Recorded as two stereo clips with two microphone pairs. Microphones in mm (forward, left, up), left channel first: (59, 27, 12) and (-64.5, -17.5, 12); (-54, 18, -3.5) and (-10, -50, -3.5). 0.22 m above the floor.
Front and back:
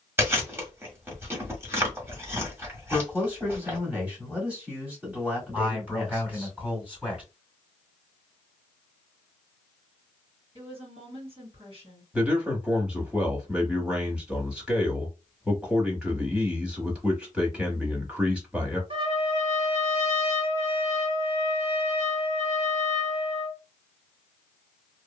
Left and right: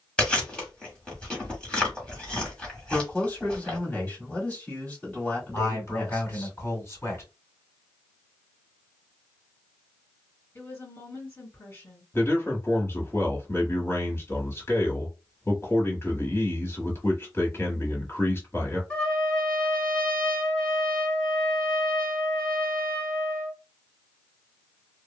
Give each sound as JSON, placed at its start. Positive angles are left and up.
{"t": 0.2, "sound": "chewing", "azimuth_deg": 175, "distance_m": 1.3}
{"t": 2.9, "sound": "a man speaking", "azimuth_deg": 145, "distance_m": 1.6}
{"t": 5.5, "sound": "a man speaking", "azimuth_deg": 130, "distance_m": 1.7}
{"t": 10.6, "sound": "a woman speaking", "azimuth_deg": 180, "distance_m": 2.5}
{"t": 12.1, "sound": "a man speaking", "azimuth_deg": 130, "distance_m": 1.0}
{"t": 18.9, "sound": "a trumpet", "azimuth_deg": -165, "distance_m": 1.9}